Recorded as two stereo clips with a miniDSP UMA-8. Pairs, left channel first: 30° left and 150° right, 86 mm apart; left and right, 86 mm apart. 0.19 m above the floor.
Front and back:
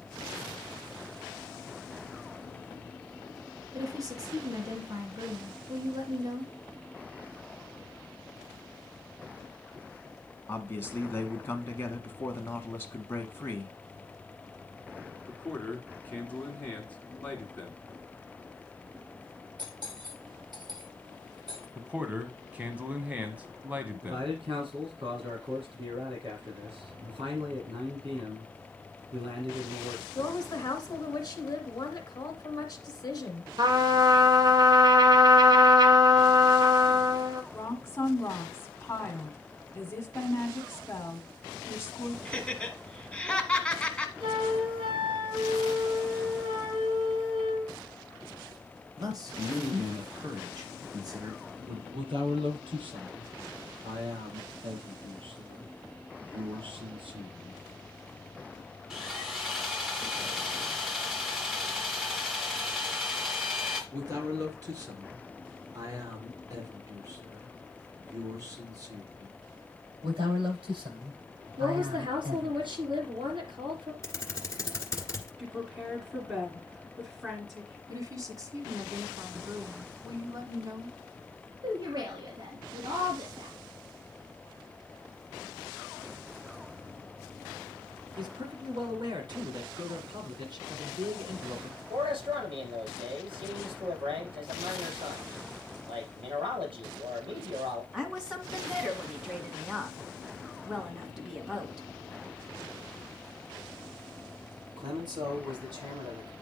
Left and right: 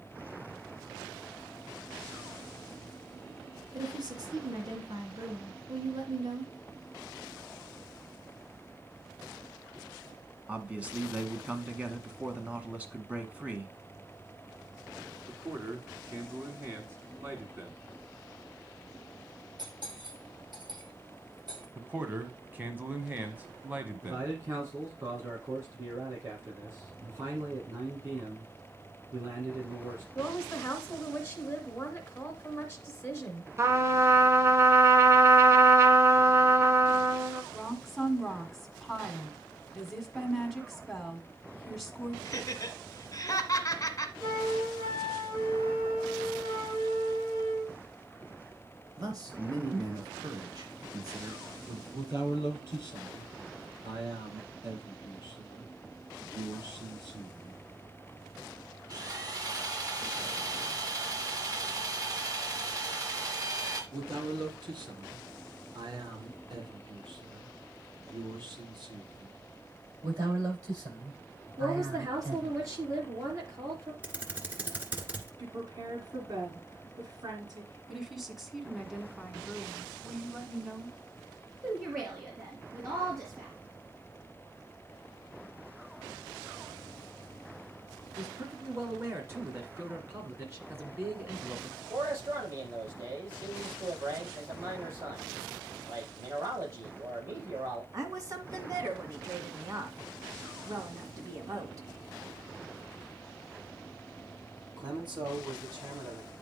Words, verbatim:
But if you succeed in identifying Bruno, will you let me know? Obviously, they would come together before the Nautilus could break free. The porter, candle in hand, lighted them. The porter, candle in hand, lighted them. Divided councils caused our course to be erratic after this, and finally at nine p m we landed in the woods. Nor was the household in which she lived one that called for much decision. Rocks on rocks piled, as if by magic spell, their scorch. Thus, a young man of courage considered. With our love to say, I am, thank you, sir, yours sincerely. With our love to some, I am ever you, sir, yours sincerely. With our love to some, nor was the household in which she lived one that called for. Be prepared for bed, with frantic. But if you succeed in identifying Bruno, will you let me know? To Euralia, then, with all this happened. He's perfectly well aware, too, that Fyodor Pavlovich has a big envelope. Or astronomy in those days seems to have ranked as a minor science, like mineralogy or meteorology. I was something better when he traded me off. Well enough to be a boat. Clemenceau was the chairman of the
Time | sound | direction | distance
3.7 | a woman speaking | 110° right | 3 m
10.5 | a man speaking | 20° right | 1.4 m
15.3 | a man speaking | 35° right | 1.9 m
19.6 | cutlery clinking | 120° right | 4 m
21.8 | a man speaking | 105° right | 1.0 m
24.0 | a man speaking | 140° right | 5.5 m
30.1 | a woman speaking | 30° left | 1.4 m
33.6 | a trumpet | 135° right | 1.1 m
37.5 | a woman speaking | straight ahead | 1.6 m
42.2 | laughter | 100° left | 1.7 m
44.2 | a flute | 140° right | 7 m
49.0 | a man speaking | 125° right | 2 m
51.9 | a man speaking | 140° right | 6 m
58.9 | sawing | 70° right | 2.5 m
63.9 | a man speaking | 105° right | 3.5 m
70.0 | a man speaking | 130° right | 7 m
71.6 | a woman speaking | 135° right | 3.5 m
74.0 | typing on a keyboard | 20° right | 1.8 m
75.4 | a woman speaking | 75° right | 2 m
77.9 | a woman speaking | 175° right | 1.8 m
81.6 | a woman speaking | 135° right | 2.5 m
88.2 | a man speaking | 145° right | 2.5 m
91.9 | a man speaking | 135° right | 5 m
97.9 | a woman speaking | 75° right | 2 m
104.8 | a man speaking | 120° right | 8 m